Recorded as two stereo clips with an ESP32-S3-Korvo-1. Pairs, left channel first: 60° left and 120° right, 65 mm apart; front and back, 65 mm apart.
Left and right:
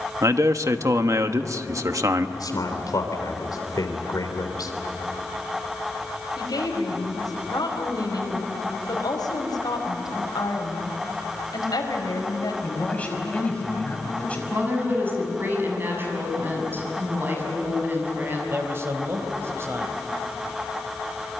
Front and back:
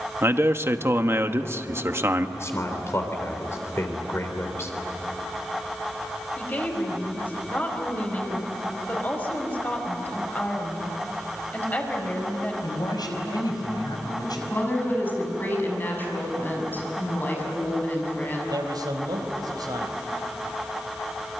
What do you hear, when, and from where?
0.2 s a man speaking: 135° right, 1.3 m
2.4 s a man speaking: 45° left, 3.5 m
6.4 s a woman speaking: 65° left, 5.5 m
12.6 s a man speaking: 10° right, 5.5 m
14.5 s a woman speaking: 65° right, 7 m
18.5 s a man speaking: 170° right, 3.5 m